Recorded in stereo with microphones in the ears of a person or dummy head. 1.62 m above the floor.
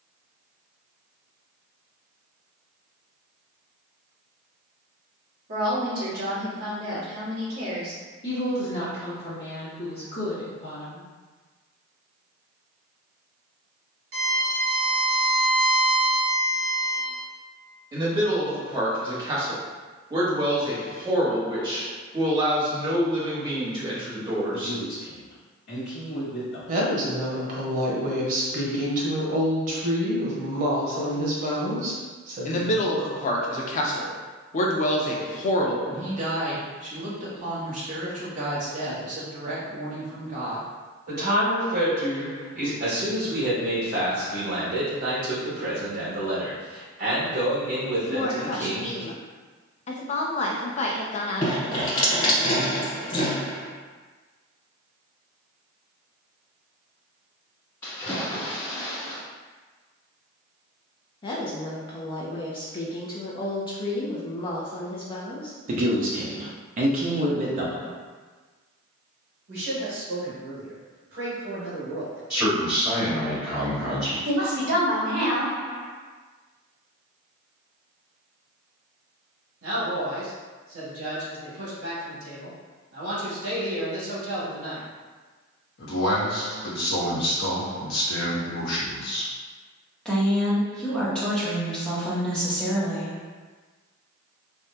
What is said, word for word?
For all winter John had found out how many cares. Evil does not come from man, who is good at bottom. In the middle of the park is a castle, where dwells a horrible witch, who allows no living being to enter the doors. Julius came, and came with them. That is an unpolite way of speaking to an old tree with moss on his boughs, said In the the middle of the park is a castle, where dwells a horrible... When he died, she looked upon her spiritual guide's death as a direct warning from God. The time referred to is... As soon as we had made fast, we landed, and I took the present and the letter, and going in with them Lord to the Hush, king... Peter. As if all the lights in sight had gone out yet. That is an unpolite way of speaking to an old tree with moss on his boughs. The Gillies came, and King would admit them. We should have spoken earlier. Prayed for another world. Certain cyanide compounds... They must be done by now. Now, boys, said the judge as they pushed back from the table, I want you to stay here in this hotel for the night. At last they saw him stop and stare motionless. Diane, you are torturing yourself unnecessarily.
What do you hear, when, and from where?
5.5 s a woman speaking: 55° right (ahead or behind), 1.5 m
8.2 s a woman speaking: 35° left (ahead or behind), 1.3 m
14.1 s a violin: 60° right (ahead or behind), 1.2 m
17.9 s a man speaking: 25° right (ahead or behind), 1.0 m
24.5 s a man speaking: 65° left (ahead or behind), 1.2 m
26.7 s a woman speaking: 45° right (ahead or behind), 0.7 m
32.5 s a man speaking: 50° left (ahead or behind), 0.6 m
35.9 s a woman speaking: 45° right (ahead or behind), 1.0 m
41.1 s a woman speaking: 60° right (ahead or behind), 1.8 m
42.8 s a man speaking: 60° right (ahead or behind), 1.4 m
48.1 s a woman speaking: 40° left (ahead or behind), 0.5 m
51.4 s dripping: 30° left (ahead or behind), 1.7 m
57.8 s a splash: 25° left (ahead or behind), 1.2 m
61.2 s a woman speaking: 25° left (ahead or behind), 0.5 m
65.7 s a man speaking: 50° right (ahead or behind), 0.7 m
69.5 s a man speaking: 70° right (ahead or behind), 1.8 m
72.3 s a man speaking: 20° right (ahead or behind), 1.3 m
74.2 s a woman speaking: 70° right (ahead or behind), 1.5 m
79.6 s a man speaking: 90° right, 1.9 m
85.8 s a man speaking: 80° left, 1.1 m
90.0 s a woman speaking: 5° left (ahead or behind), 0.9 m